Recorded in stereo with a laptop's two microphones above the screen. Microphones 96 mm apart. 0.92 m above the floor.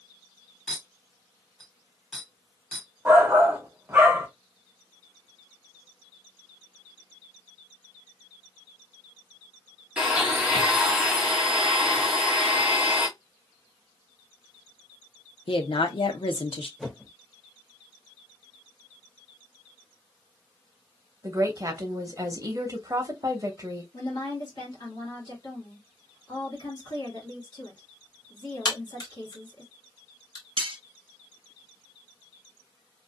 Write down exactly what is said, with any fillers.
He had not yet risen to... Sh the great captain was as eager to profit by victory. When the mind is bent on one object only, all becomes clear that leads to it. Zeal in such cases is...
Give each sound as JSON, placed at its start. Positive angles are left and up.
{"t": 0.7, "sound": "a clink", "side_deg": 10, "distance_m": 1.3}
{"t": 3.0, "sound": "a shout", "side_deg": -20, "distance_m": 0.8}
{"t": 10.0, "sound": "a blender", "side_deg": -10, "distance_m": 1.1}
{"t": 15.5, "sound": "a woman speaking", "side_deg": 65, "distance_m": 0.6}
{"t": 16.8, "sound": "a whoosh", "side_deg": 0, "distance_m": 0.7}
{"t": 21.2, "sound": "a woman speaking", "side_deg": -35, "distance_m": 0.7}
{"t": 23.9, "sound": "a woman speaking", "side_deg": 50, "distance_m": 1.3}
{"t": 28.6, "sound": "a crack", "side_deg": 45, "distance_m": 1.2}
{"t": 30.6, "sound": "cutlery clinking", "side_deg": -65, "distance_m": 0.6}